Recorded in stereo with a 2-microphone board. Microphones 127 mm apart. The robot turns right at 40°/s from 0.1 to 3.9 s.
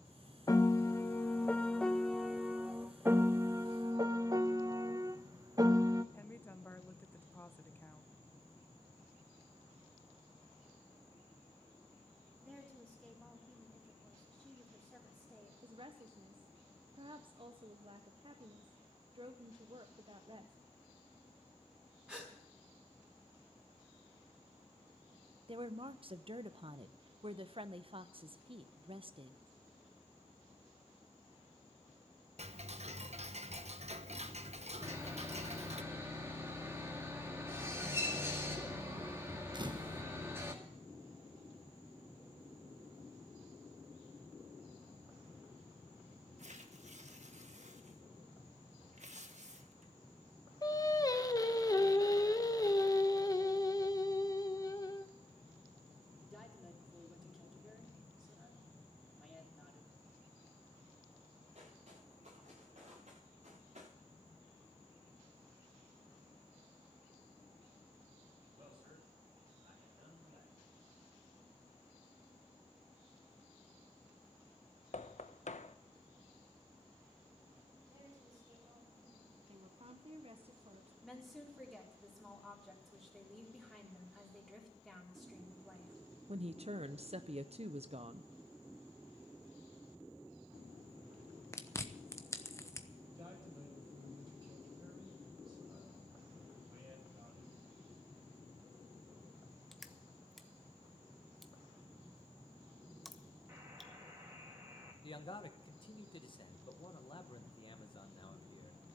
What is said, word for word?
Henry Dunbar looked at the deposit account. There to escape all human intercourse, she with her servant stayed. His restlessness, perhaps also his lack of happiness, drove him to work without rest. There were marks of dirt upon it, where the friendly fox's feet rested. Men soon forget the small objects which they leave behind them as they drift down the stream of life. When he turned, Sepia too was gone. The Angara continued to descend, but what a labyrinth the Amazon now appeared.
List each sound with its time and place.
0.5 s a piano: 115° left, 0.6 m; by 6.0 s 110° right, 0.6 m
6.1 s a woman speaking: 15° left (ahead or behind), 0.8 m
12.4 s a woman speaking: 5° right (ahead or behind), 4 m
15.6 s a woman speaking: 45° right (ahead or behind), 0.8 m
22.1 s a gasp: 5° right (ahead or behind), 4 m
25.5 s a woman speaking: 45° right (ahead or behind), 0.7 m
32.4 s ticking: 60° right (ahead or behind), 1.0 m
34.8 s sawing: 20° right (ahead or behind), 2 m
39.5 s a camera shutter: 35° right (ahead or behind), 0.6 m
46.4 s tearing paper: 65° right (ahead or behind), 1.3 m
50.6 s singing: 30° left (ahead or behind), 0.9 m
56.2 s a man speaking: 5° right (ahead or behind), 4.5 m
61.5 s footsteps: 55° right (ahead or behind), 8.5 m; by 63.9 s 60° right (ahead or behind), 9.5 m
68.5 s a man speaking: 40° right (ahead or behind), 9 m
74.9 s knocking: 70° left (ahead or behind), 0.9 m
77.9 s a woman speaking: 30° right (ahead or behind), 9.5 m
79.5 s a woman speaking: 50° right (ahead or behind), 1.2 m
81.0 s a woman speaking: centre (ahead or behind), 4 m
86.3 s a woman speaking: 55° right (ahead or behind), 0.6 m
91.5 s chewing: 20° left (ahead or behind), 0.9 m
93.0 s a man speaking: 35° right (ahead or behind), 8.5 m
99.7 s crushing: centre (ahead or behind), 1.0 m
103.5 s a buzzer: 20° right (ahead or behind), 3 m
105.0 s a man speaking: 40° left (ahead or behind), 1.4 m